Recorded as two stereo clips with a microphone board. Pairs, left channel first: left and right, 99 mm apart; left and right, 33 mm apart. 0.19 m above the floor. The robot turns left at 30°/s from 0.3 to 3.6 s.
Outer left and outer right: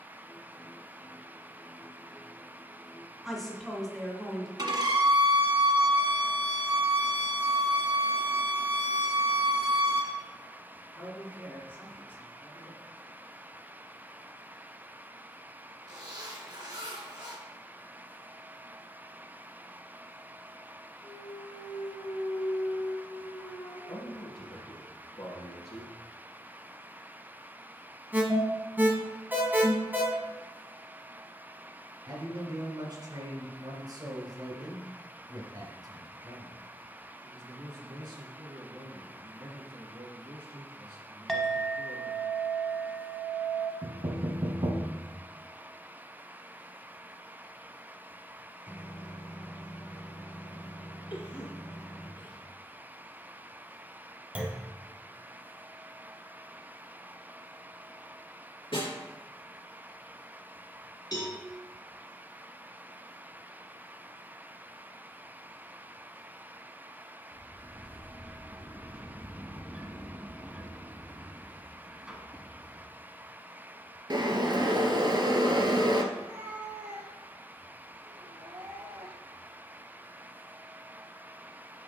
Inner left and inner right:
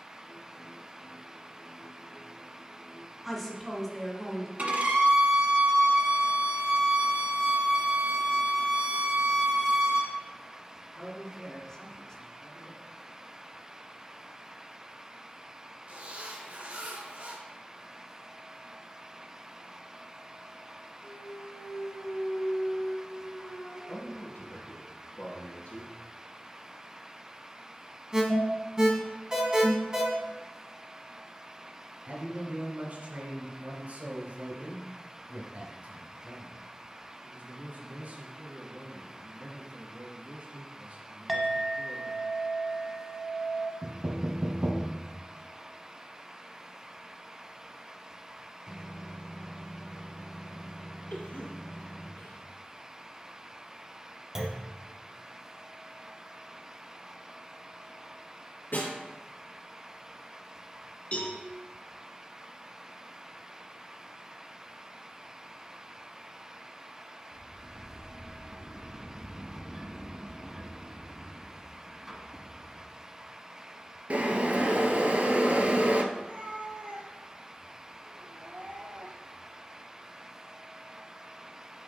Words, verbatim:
I suppose they are going to be. Have you been doing much training with one soul lately? Get back to the camp. The most basic period of learning, and everything very basic was the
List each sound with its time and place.
3.2 s a woman speaking: centre (ahead or behind), 1.6 m; by 4.5 s 5° left (ahead or behind), 1.6 m
4.6 s a violin: 45° right (ahead or behind), 1.2 m
11.0 s a man speaking: 20° left (ahead or behind), 2 m
15.9 s a zipper: 50° right (ahead or behind), 2.5 m
21.0 s a clunk: 65° left (ahead or behind), 1.4 m
23.9 s a man speaking: 60° left (ahead or behind), 3 m
28.1 s an alarm: 20° right (ahead or behind), 1.7 m
32.1 s a man speaking: 45° right (ahead or behind), 2.5 m
37.2 s a man speaking: 55° right (ahead or behind), 2.5 m
41.3 s a clink: 5° left (ahead or behind), 0.9 m
43.8 s knocking: 65° right (ahead or behind), 3.5 m
48.7 s a microwave: 30° left (ahead or behind), 1.3 m
51.1 s a cough: 55° left (ahead or behind), 3 m
54.4 s a clunk: 15° right (ahead or behind), 1.4 m
58.7 s a snare drum: 65° left (ahead or behind), 3.5 m
61.1 s a cowbell: 40° left (ahead or behind), 2.5 m
67.3 s a sliding door: 10° right (ahead or behind), 1.1 m
74.1 s boiling: 50° right (ahead or behind), 0.9 m
76.1 s a cat meowing: 65° right (ahead or behind), 2.5 m